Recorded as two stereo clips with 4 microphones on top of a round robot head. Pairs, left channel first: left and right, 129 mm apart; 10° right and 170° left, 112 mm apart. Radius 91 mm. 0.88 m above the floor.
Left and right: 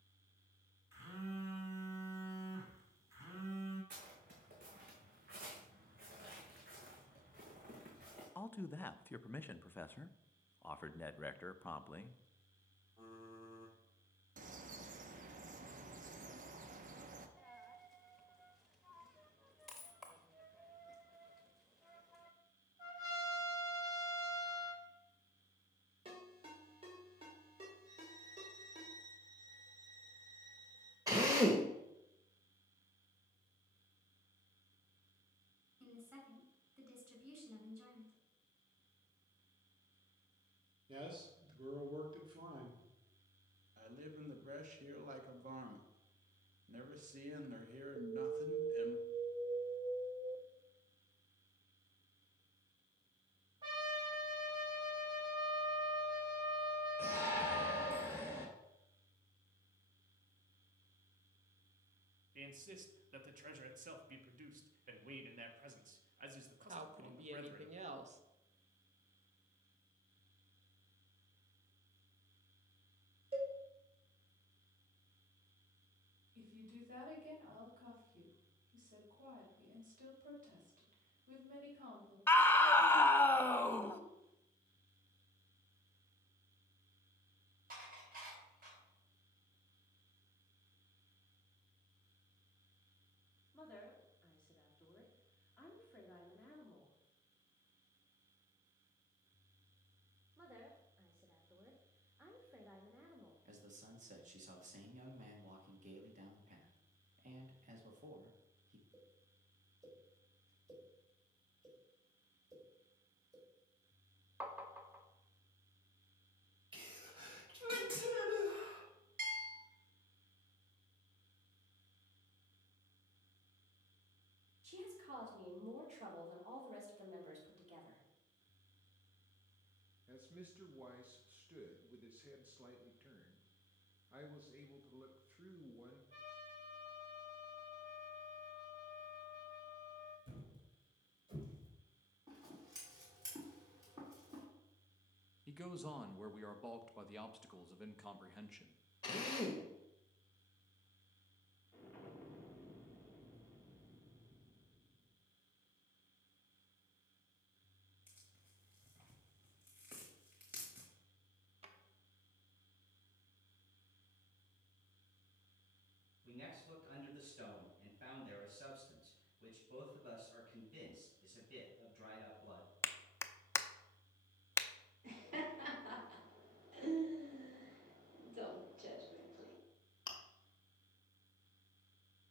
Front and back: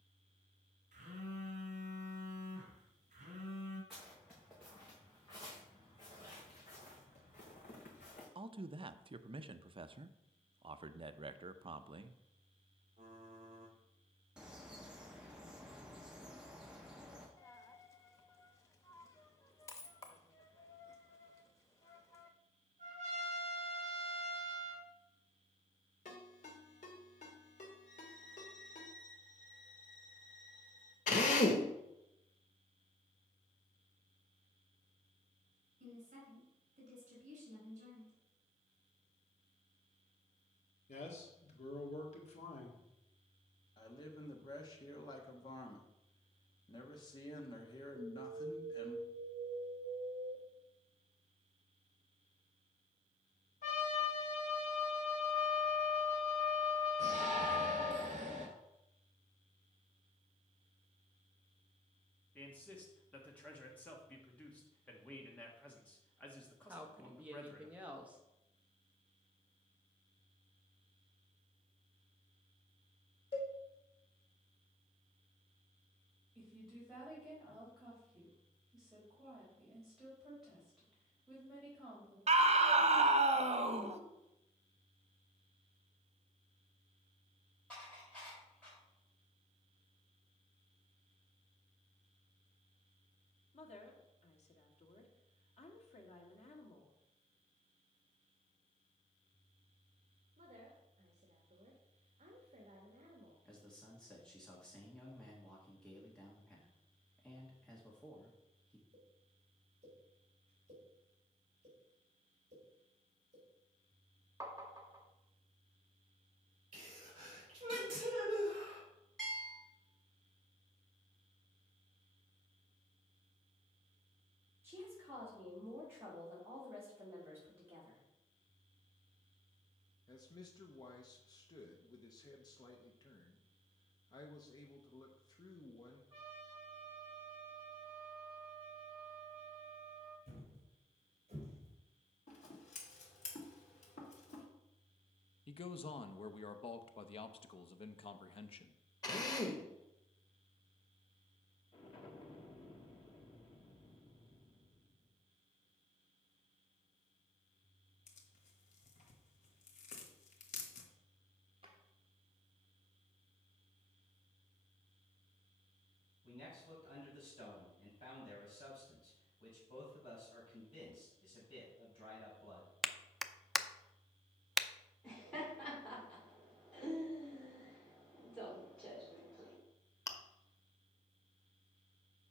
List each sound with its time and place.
0.9 s a phone buzzing: 155° right, 1.9 m
3.9 s footsteps: 100° right, 3 m; by 8.2 s 40° right, 3 m
8.3 s a man speaking: 160° left, 0.5 m
13.0 s typing on a keyboard: 140° right, 3.5 m
14.4 s a bird: 105° right, 0.8 m
17.4 s a dropped coin: straight ahead, 0.6 m
22.8 s a trumpet: 150° right, 2.5 m
26.1 s a ringtone: 35° right, 2.5 m
27.9 s a violin: 95° right, 1.5 m
31.1 s a drill: 20° right, 1.1 m
35.8 s a woman speaking: 160° right, 4 m
40.9 s a man speaking: 35° right, 1.8 m
43.8 s a man speaking: 65° right, 1.2 m
48.0 s an alarm: 145° right, 0.9 m
53.6 s a trumpet: 30° right, 1.9 m
57.0 s a shout: 160° right, 2.5 m
62.4 s a man speaking: 90° right, 1.3 m
66.7 s a woman speaking: 110° right, 1.0 m
73.3 s a cowbell: 50° right, 1.9 m
76.3 s a woman speaking: 100° right, 4 m
82.3 s a scream: 165° left, 1.1 m
87.7 s dishes clattering: 95° right, 4 m
93.5 s a woman speaking: 10° left, 1.8 m
100.4 s a woman speaking: 170° right, 1.4 m
103.5 s a man speaking: 95° right, 1.8 m
108.9 s a pop: 155° right, 4 m
114.4 s tapping: 155° right, 1.1 m
116.7 s a sneeze: 135° right, 4.5 m
119.2 s a bell: 100° right, 2 m
124.6 s a woman speaking: 115° right, 3 m
130.1 s a man speaking: 20° right, 0.9 m
136.1 s a trumpet: 115° right, 2.5 m
140.3 s a thud: 140° right, 2 m
142.3 s scissors: 20° right, 2.5 m
145.5 s a man speaking: straight ahead, 0.7 m
149.0 s a drill: 40° left, 1.4 m
151.7 s an explosion: 15° left, 1.5 m
158.1 s tearing paper: 10° right, 1.4 m
161.6 s a drawer: 130° right, 0.9 m
166.2 s a man speaking: 60° right, 3.5 m
172.8 s a clap: 80° left, 0.6 m
175.0 s laughter: 95° right, 3 m
180.1 s chewing: 45° left, 1.3 m